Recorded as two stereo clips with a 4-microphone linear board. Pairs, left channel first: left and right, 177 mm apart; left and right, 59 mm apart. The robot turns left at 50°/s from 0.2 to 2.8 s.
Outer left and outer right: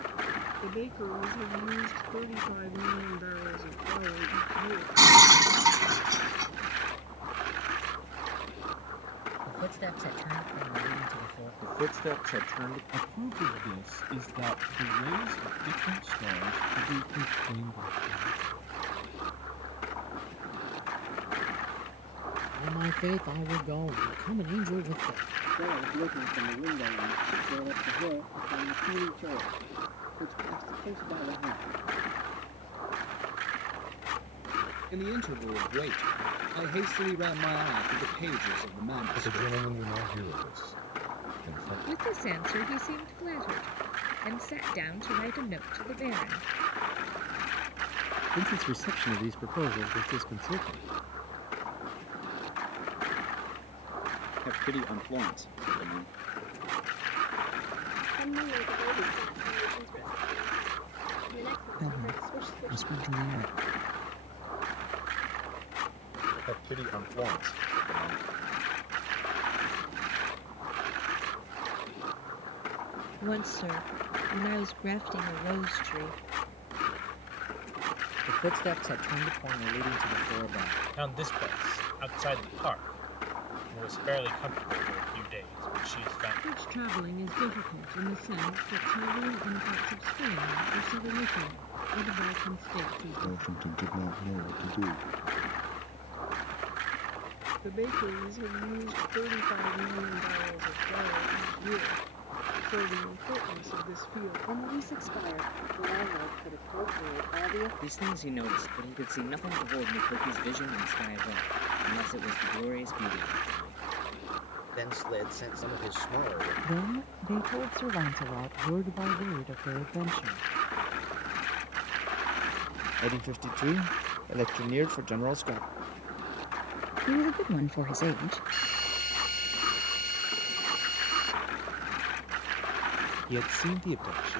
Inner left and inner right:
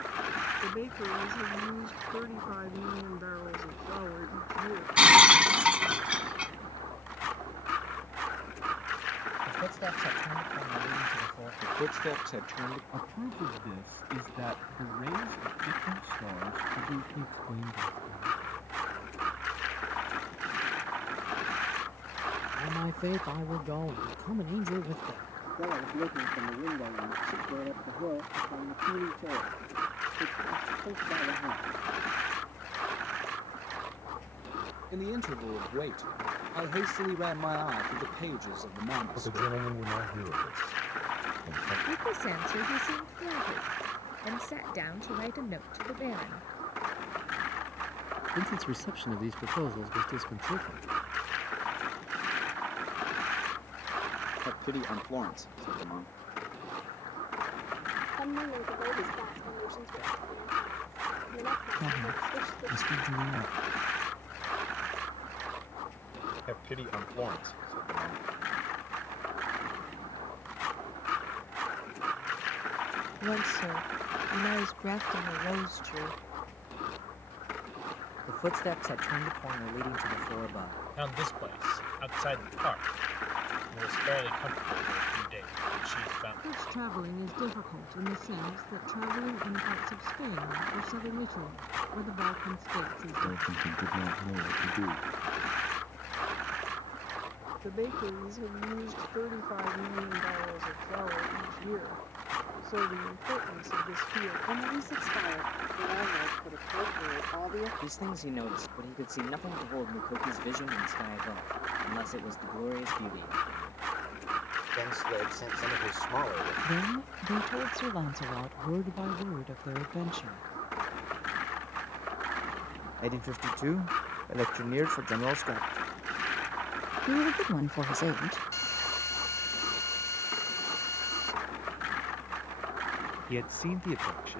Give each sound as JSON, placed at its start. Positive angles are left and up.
{"t": 0.6, "sound": "a woman speaking", "azimuth_deg": 45}
{"t": 5.0, "sound": "breaking glass", "side_deg": -20}
{"t": 9.5, "sound": "a man speaking", "side_deg": 85}
{"t": 11.6, "sound": "a man speaking", "side_deg": -15}
{"t": 12.9, "sound": "a man speaking", "side_deg": -30}
{"t": 17.1, "sound": "a man speaking", "side_deg": 35}
{"t": 22.5, "sound": "a man speaking", "side_deg": -50}
{"t": 25.6, "sound": "a man speaking", "side_deg": -65}
{"t": 34.9, "sound": "a man speaking", "side_deg": -70}
{"t": 39.1, "sound": "a man speaking", "side_deg": -65}
{"t": 41.9, "sound": "a woman speaking", "side_deg": 55}
{"t": 48.4, "sound": "a man speaking", "side_deg": 0}
{"t": 54.5, "sound": "a man speaking", "side_deg": 80}
{"t": 58.2, "sound": "a woman speaking", "side_deg": 90}
{"t": 61.8, "sound": "a woman speaking", "side_deg": -60}
{"t": 66.5, "sound": "a man speaking", "side_deg": 25}
{"t": 73.2, "sound": "a woman speaking", "side_deg": 60}
{"t": 78.3, "sound": "a man speaking", "side_deg": 45}
{"t": 81.0, "sound": "a man speaking", "side_deg": 0}
{"t": 86.4, "sound": "a woman speaking", "side_deg": -85}
{"t": 93.2, "sound": "a man speaking", "side_deg": 40}
{"t": 97.6, "sound": "a woman speaking", "side_deg": -80}
{"t": 104.5, "sound": "a woman speaking", "side_deg": 55}
{"t": 107.8, "sound": "a man speaking", "side_deg": 70}
{"t": 114.7, "sound": "a man speaking", "side_deg": 85}
{"t": 116.6, "sound": "a woman speaking", "side_deg": 10}
{"t": 123.0, "sound": "a man speaking", "side_deg": -45}
{"t": 127.1, "sound": "a woman speaking", "side_deg": 60}
{"t": 128.5, "sound": "a drill", "side_deg": 50}
{"t": 133.3, "sound": "a man speaking", "side_deg": 30}